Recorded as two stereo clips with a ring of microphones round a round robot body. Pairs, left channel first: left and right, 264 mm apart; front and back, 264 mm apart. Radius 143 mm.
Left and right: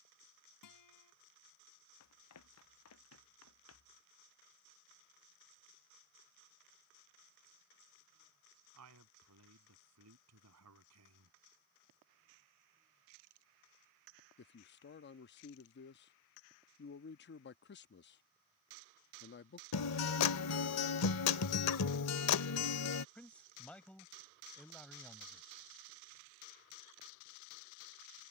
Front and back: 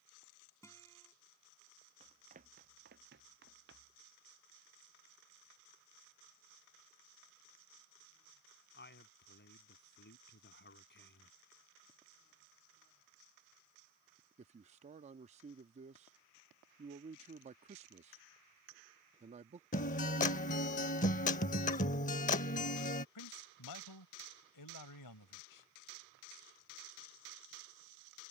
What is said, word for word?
I have played the flute to the hurricane. If you start on receipt of this, you will reach her by Christmas. And I booked Prince Michael Illarionovich.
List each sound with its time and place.
0.6 s a guitar: 80° left
2.0 s running footsteps: 110° left; by 4.0 s 125° left
8.7 s a man speaking: 50° right
14.4 s a man speaking: 120° left
19.7 s a guitar: 60° left
23.1 s a man speaking: 5° left